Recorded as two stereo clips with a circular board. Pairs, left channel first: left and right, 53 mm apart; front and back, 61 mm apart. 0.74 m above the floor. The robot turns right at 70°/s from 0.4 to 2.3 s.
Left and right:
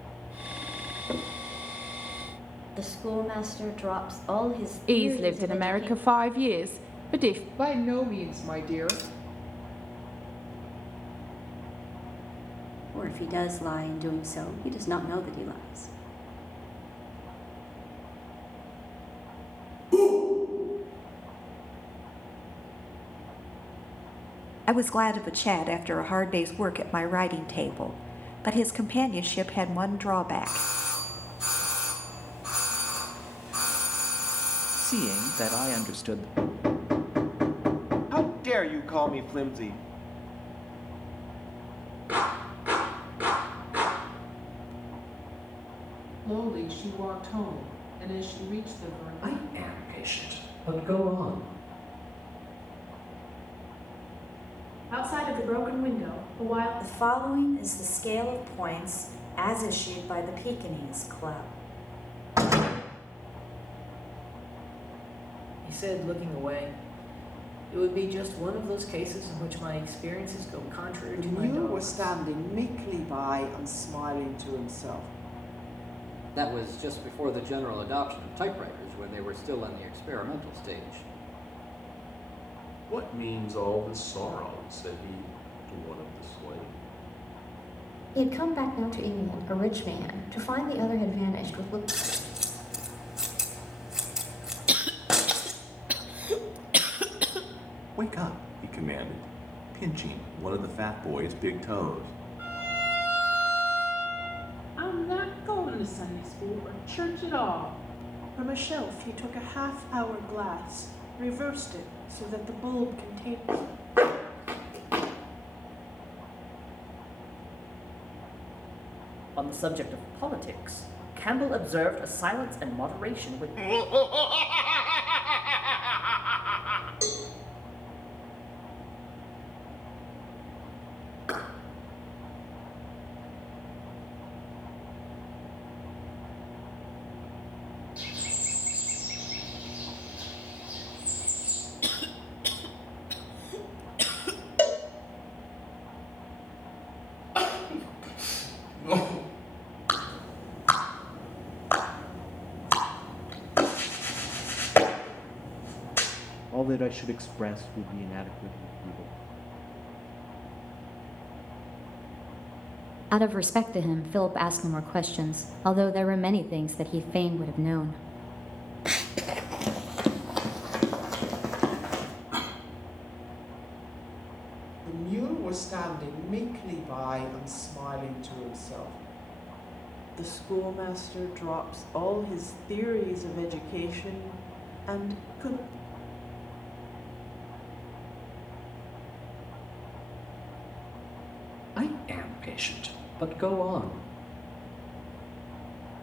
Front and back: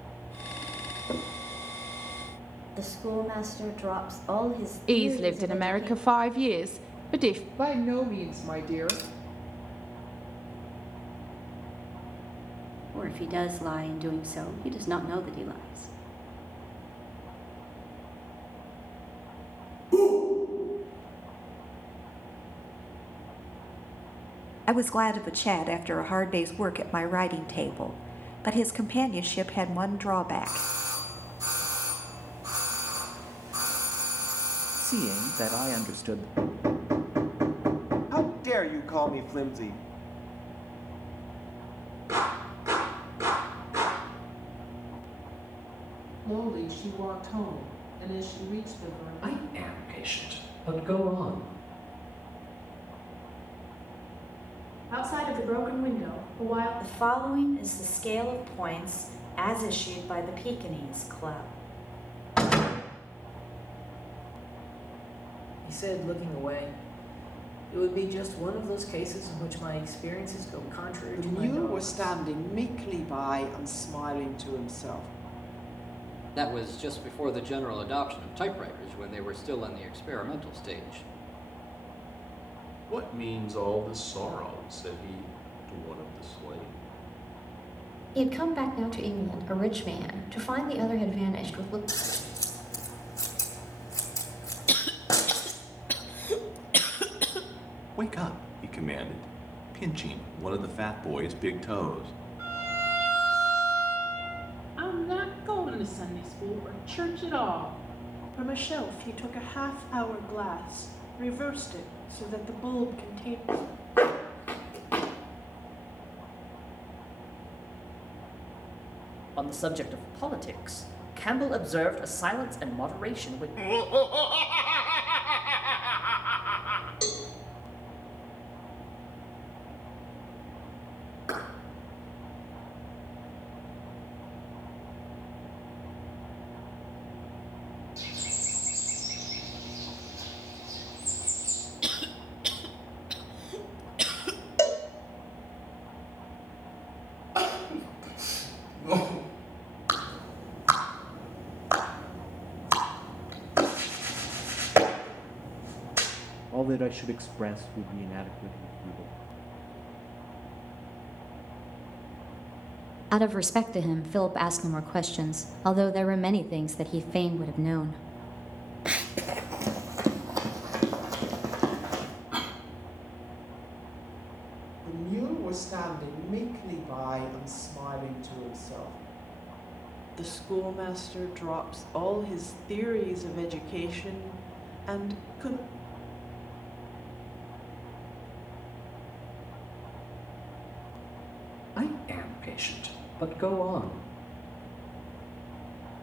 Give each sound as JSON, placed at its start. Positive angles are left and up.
{"t": 1.1, "sound": "a crack", "azimuth_deg": 10, "distance_m": 1.6}
{"t": 2.8, "sound": "a woman speaking", "azimuth_deg": -160, "distance_m": 1.0}
{"t": 4.9, "sound": "a woman speaking", "azimuth_deg": -115, "distance_m": 0.6}
{"t": 7.6, "sound": "a woman speaking", "azimuth_deg": -145, "distance_m": 1.0}
{"t": 8.9, "sound": "cutlery clinking", "azimuth_deg": -125, "distance_m": 0.5}
{"t": 12.9, "sound": "a woman speaking", "azimuth_deg": 115, "distance_m": 1.2}
{"t": 19.9, "sound": "a shout", "azimuth_deg": 10, "distance_m": 1.4}
{"t": 24.7, "sound": "a woman speaking", "azimuth_deg": 50, "distance_m": 0.8}
{"t": 30.4, "sound": "a doorbell", "azimuth_deg": -165, "distance_m": 5.5}
{"t": 34.8, "sound": "a man speaking", "azimuth_deg": 175, "distance_m": 0.6}
{"t": 36.4, "sound": "hammering", "azimuth_deg": -175, "distance_m": 1.1}
{"t": 38.1, "sound": "a man speaking", "azimuth_deg": 25, "distance_m": 0.9}
{"t": 42.1, "sound": "a clap", "azimuth_deg": -150, "distance_m": 7.5}
{"t": 46.2, "sound": "a woman speaking", "azimuth_deg": -155, "distance_m": 4.5}
{"t": 49.2, "sound": "a man speaking", "azimuth_deg": -110, "distance_m": 4.5}
{"t": 54.9, "sound": "a woman speaking", "azimuth_deg": -145, "distance_m": 7.5}
{"t": 56.8, "sound": "a woman speaking", "azimuth_deg": 65, "distance_m": 2.0}
{"t": 62.4, "sound": "a door slam", "azimuth_deg": -80, "distance_m": 5.0}
{"t": 65.6, "sound": "a man speaking", "azimuth_deg": -35, "distance_m": 2.5}
{"t": 71.2, "sound": "a woman speaking", "azimuth_deg": -80, "distance_m": 1.5}
{"t": 76.3, "sound": "a man speaking", "azimuth_deg": -85, "distance_m": 1.5}
{"t": 82.9, "sound": "a man speaking", "azimuth_deg": 100, "distance_m": 2.0}
{"t": 88.2, "sound": "a woman speaking", "azimuth_deg": 85, "distance_m": 1.9}
{"t": 91.9, "sound": "scissors", "azimuth_deg": -10, "distance_m": 2.0}
{"t": 94.7, "sound": "a cough", "azimuth_deg": -40, "distance_m": 1.0}
{"t": 98.0, "sound": "a man speaking", "azimuth_deg": -95, "distance_m": 1.2}
{"t": 102.4, "sound": "a violin", "azimuth_deg": -140, "distance_m": 7.5}
{"t": 104.8, "sound": "a woman speaking", "azimuth_deg": 125, "distance_m": 1.4}
{"t": 108.4, "sound": "a woman speaking", "azimuth_deg": -55, "distance_m": 1.9}
{"t": 113.5, "sound": "a zipper", "azimuth_deg": -50, "distance_m": 1.8}
{"t": 119.4, "sound": "a man speaking", "azimuth_deg": -90, "distance_m": 1.3}
{"t": 123.6, "sound": "laughter", "azimuth_deg": 35, "distance_m": 0.7}
{"t": 127.0, "sound": "a cowbell", "azimuth_deg": -80, "distance_m": 3.5}
{"t": 131.3, "sound": "a clap", "azimuth_deg": -160, "distance_m": 6.5}
{"t": 138.0, "sound": "a bird", "azimuth_deg": -150, "distance_m": 2.5}
{"t": 141.8, "sound": "a cough", "azimuth_deg": 110, "distance_m": 1.3}
{"t": 144.6, "sound": "a cowbell", "azimuth_deg": 40, "distance_m": 2.5}
{"t": 147.3, "sound": "crying", "azimuth_deg": 155, "distance_m": 4.0}
{"t": 149.9, "sound": "a clap", "azimuth_deg": 135, "distance_m": 3.0}
{"t": 156.5, "sound": "a man speaking", "azimuth_deg": 140, "distance_m": 0.5}
{"t": 163.1, "sound": "a woman speaking", "azimuth_deg": -105, "distance_m": 0.6}
{"t": 168.8, "sound": "running footsteps", "azimuth_deg": -135, "distance_m": 0.7}
{"t": 172.3, "sound": "a cough", "azimuth_deg": -115, "distance_m": 1.8}
{"t": 174.8, "sound": "a woman speaking", "azimuth_deg": -170, "distance_m": 3.0}
{"t": 180.2, "sound": "a woman speaking", "azimuth_deg": 85, "distance_m": 1.4}
{"t": 191.8, "sound": "a man speaking", "azimuth_deg": 20, "distance_m": 1.5}